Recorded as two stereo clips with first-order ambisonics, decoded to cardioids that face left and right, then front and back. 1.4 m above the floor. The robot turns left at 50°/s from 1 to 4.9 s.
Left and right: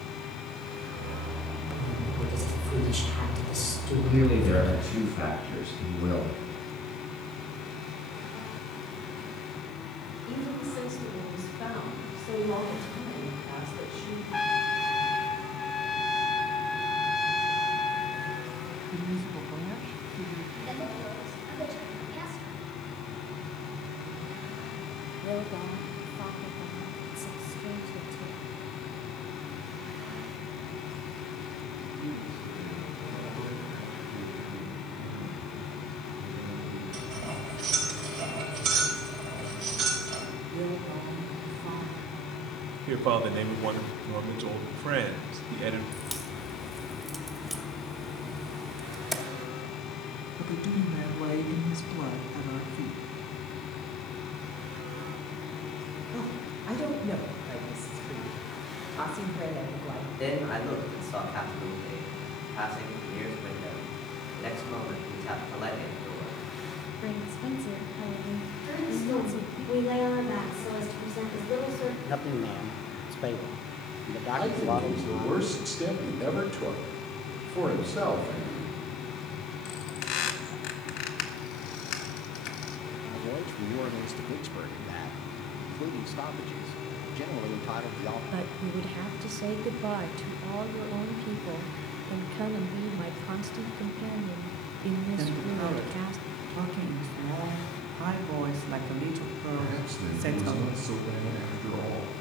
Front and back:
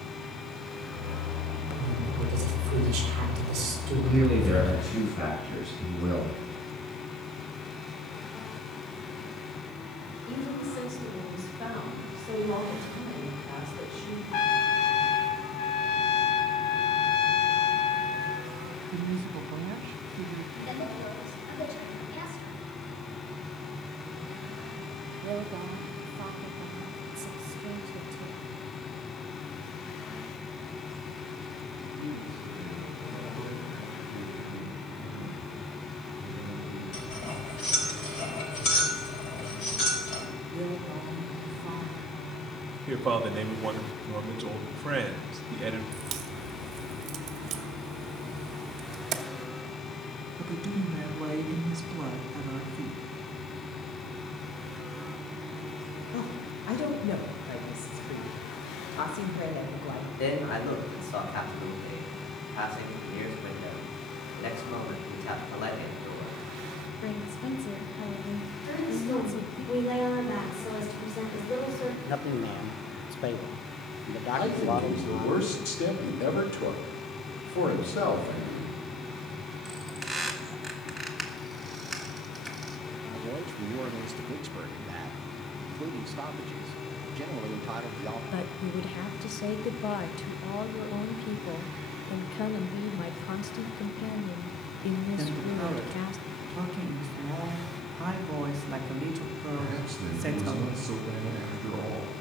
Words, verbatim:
What does the foolish have to the stupid? Clearly there are two factors in will. Even since the will was found, so long a time passed that she... Then the wheels of the time passed her. Will God thought of them in some strange tale. Here followed the name of one of Norman's old friends, the editor. But the demon lay in his blood at our feet. Oh, I don't know, cried Missus Creed, tossing her in the light. Then I looked and saw Captain O'Day passing near his window. The next moment he tapped politely at the door. Frank Spencer, however, during the storm, we lay on our backs so as to present as little circle. Nothing, ma'am. It's Baylor. And the doctor I think it was the worst step he ever took. For himself, I mean. Awards rewardings to Vicksburg and that, including stoppages, generally entitled the all. But you would have to say goodbye to all your own people and come and be my constant companion in this world cast. Talking in small, high voice like a little girl. Perhaps then it was not so bad after all.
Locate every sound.
1.7 s a woman speaking: 135° right, 5 m; by 4.9 s 65° left, 5 m
4.0 s a man speaking: 120° left, 6.5 m; by 6.4 s 80° left, 6.5 m
10.3 s a woman speaking: 45° left, 6.5 m
14.3 s a trumpet: 15° left, 1.1 m
18.9 s a woman speaking: 175° right, 0.9 m
20.5 s a woman speaking: 15° right, 4 m
25.2 s a woman speaking: 125° left, 0.6 m
32.0 s a man speaking: 65° left, 7.5 m
36.9 s cutlery clinking: 40° right, 5.5 m
40.5 s a woman speaking: 100° right, 3.5 m
42.9 s a man speaking: 100° right, 1.3 m
45.9 s a crack: straight behind, 1.1 m
50.4 s a woman speaking: 110° left, 1.7 m
56.1 s a woman speaking: straight ahead, 1.6 m
60.2 s a man speaking: 15° left, 3.5 m
67.0 s a woman speaking: 40° left, 1.9 m
68.6 s a woman speaking: 40° left, 6 m
72.1 s a man speaking: 35° left, 0.8 m
74.3 s a man speaking: straight ahead, 3 m
79.7 s a squeak: 85° left, 1.6 m
83.1 s a man speaking: 110° left, 0.8 m
88.3 s a woman speaking: 45° right, 0.8 m
95.2 s a man speaking: 105° right, 1.6 m
99.6 s a man speaking: 120° right, 2 m